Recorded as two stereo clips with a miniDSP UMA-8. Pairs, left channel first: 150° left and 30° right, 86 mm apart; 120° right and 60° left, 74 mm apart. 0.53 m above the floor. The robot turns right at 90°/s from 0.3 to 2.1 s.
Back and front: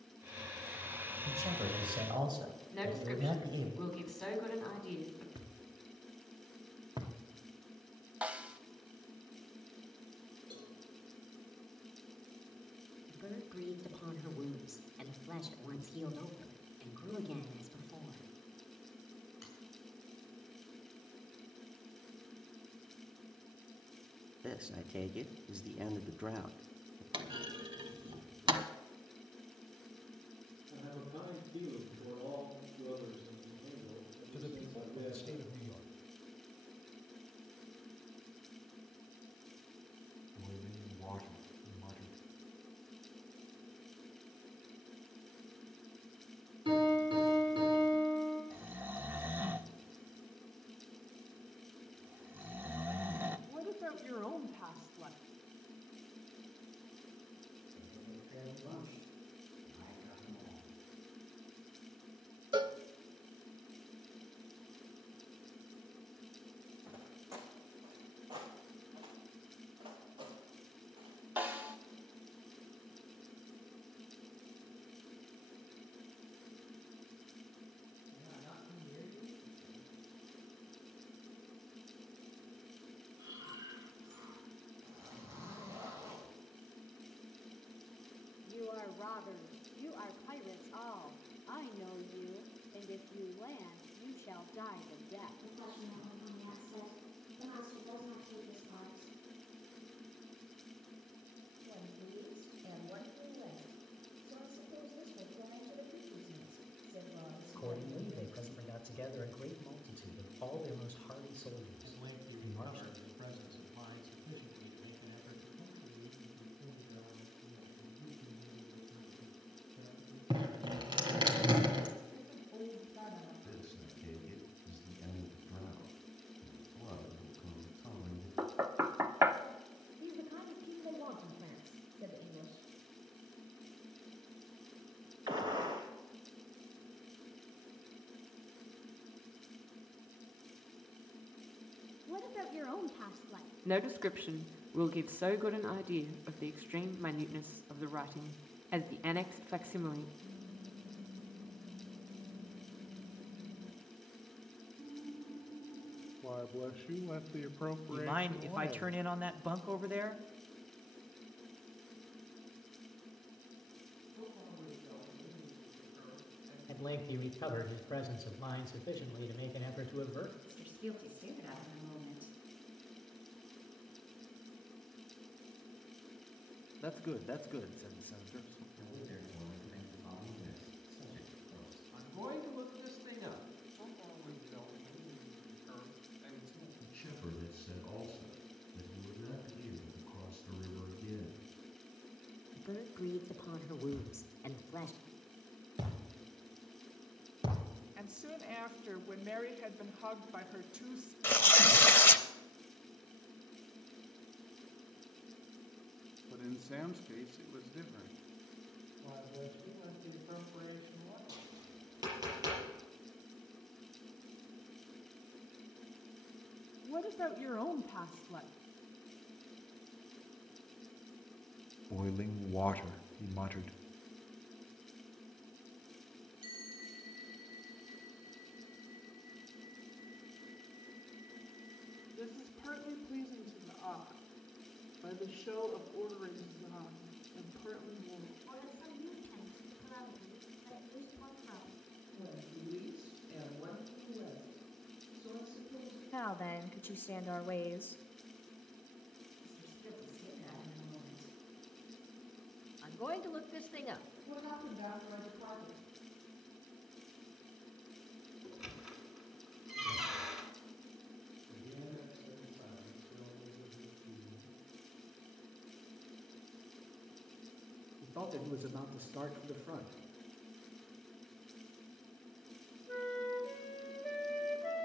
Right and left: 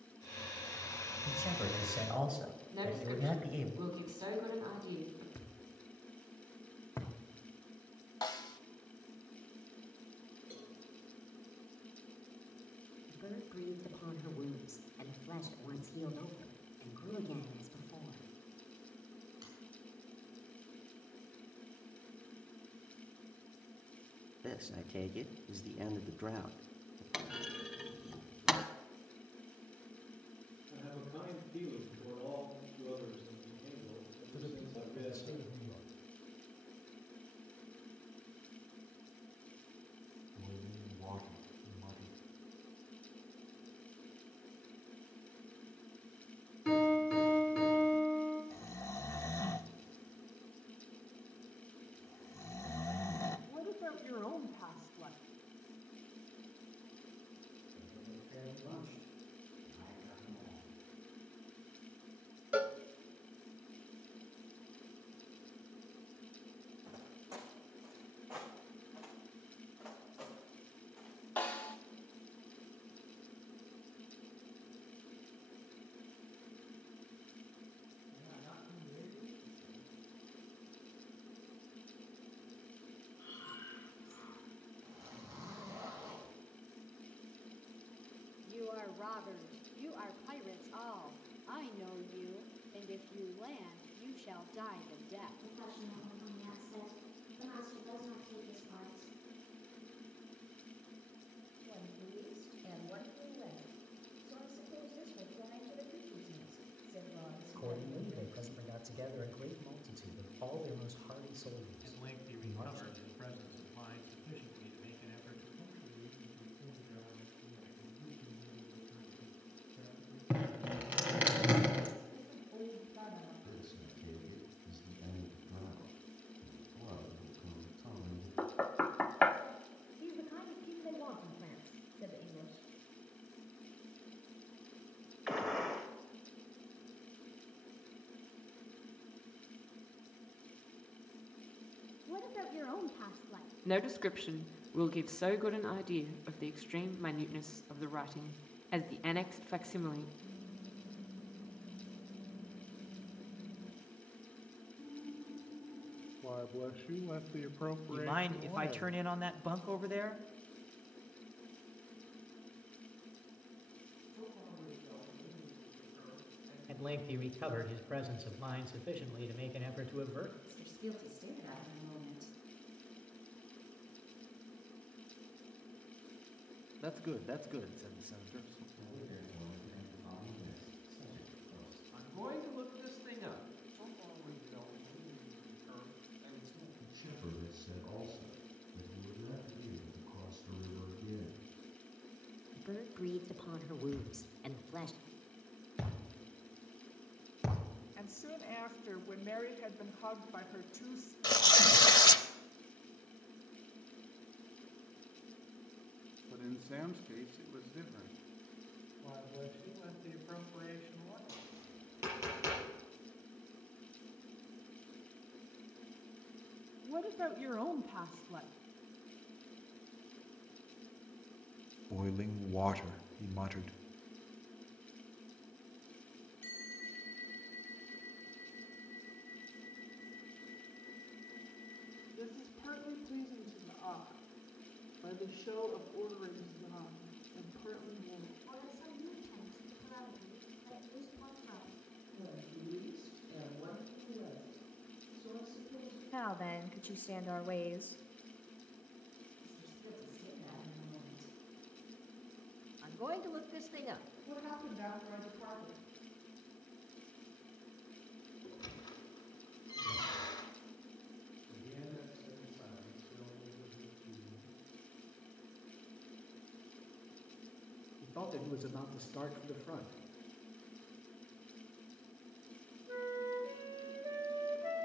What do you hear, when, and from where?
1.2 s a man speaking: 85° right, 2.5 m; by 3.7 s 10° right, 2.5 m
2.7 s a woman speaking: 65° left, 3.5 m
5.3 s a thud: 60° right, 2 m
8.2 s a snare drum: 105° right, 0.5 m
10.5 s a cowbell: 5° right, 2.5 m
13.1 s a woman speaking: 115° right, 1.6 m
19.4 s a finger snap: 65° left, 6.5 m
24.4 s a man speaking: 25° left, 0.7 m
27.1 s a clunk: 20° right, 0.9 m
30.7 s a man speaking: 20° right, 8 m
34.3 s a man speaking: 130° right, 2 m
40.4 s a man speaking: 75° left, 4.5 m
46.6 s a piano: 30° right, 5.5 m
48.5 s snoring: 90° right, 0.6 m
53.5 s a woman speaking: 110° right, 1.0 m
57.8 s a man speaking: 25° left, 6.5 m
62.5 s a cowbell: 5° right, 0.6 m
66.9 s footsteps: 40° left, 2.5 m; by 71.2 s 30° right, 7 m
71.4 s a snare drum: 80° right, 1.3 m
78.1 s a man speaking: 70° left, 8.5 m
83.2 s breathing: 70° right, 1.6 m
84.8 s a zipper: 20° left, 3 m
88.5 s a woman speaking: 150° left, 1.0 m
95.4 s a woman speaking: 5° right, 6.5 m
101.6 s a woman speaking: 10° right, 2 m
107.5 s a man speaking: 75° left, 2.5 m
111.8 s a man speaking: 55° right, 3.5 m
115.6 s a man speaking: straight ahead, 6.5 m
120.3 s dripping: 5° right, 2.5 m
122.1 s a woman speaking: 35° left, 3 m
123.4 s a man speaking: 70° left, 3.5 m
128.4 s knocking: 60° right, 0.8 m
130.0 s a woman speaking: 60° right, 1.6 m
135.3 s a gunshot: 25° right, 2.5 m
142.1 s a woman speaking: 115° right, 0.7 m
143.7 s a woman speaking: 50° right, 0.7 m
150.2 s typing on a keyboard: 15° right, 8 m
156.2 s a man speaking: 140° right, 0.6 m
157.9 s a man speaking: 15° left, 0.7 m
164.1 s a man speaking: 20° left, 4 m
166.7 s a man speaking: 120° left, 1.2 m
170.4 s a woman speaking: 40° left, 5 m
176.8 s a man speaking: 105° left, 0.7 m
178.8 s a man speaking: 60° left, 9 m
181.9 s a woman speaking: 15° left, 3.5 m
183.7 s a man speaking: 55° left, 3 m
186.8 s a man speaking: 70° left, 5.5 m
192.5 s a woman speaking: 160° left, 1.0 m
193.9 s a thud: 30° right, 3 m
198.0 s a woman speaking: 100° right, 1.0 m
201.2 s tearing paper: 145° right, 0.7 m
206.3 s a man speaking: 45° left, 0.7 m
209.0 s a man speaking: 35° right, 3.5 m
211.3 s tapping: 10° left, 6 m
216.9 s a woman speaking: 105° left, 0.7 m
221.9 s a man speaking: 160° left, 0.6 m
226.4 s a bell: 55° right, 3 m
232.2 s a woman speaking: 135° right, 1.5 m
238.5 s a woman speaking: 140° right, 2.5 m
242.1 s a woman speaking: 50° left, 6 m
246.1 s a woman speaking: 165° right, 0.7 m
249.4 s a woman speaking: 65° left, 4.5 m
252.8 s a woman speaking: 85° left, 0.9 m
254.3 s a woman speaking: 5° right, 8.5 m
258.4 s a squeak: 115° right, 1.7 m
261.5 s a man speaking: 30° right, 4 m
268.0 s a man speaking: 70° right, 1.4 m
272.9 s a flute: 65° left, 2 m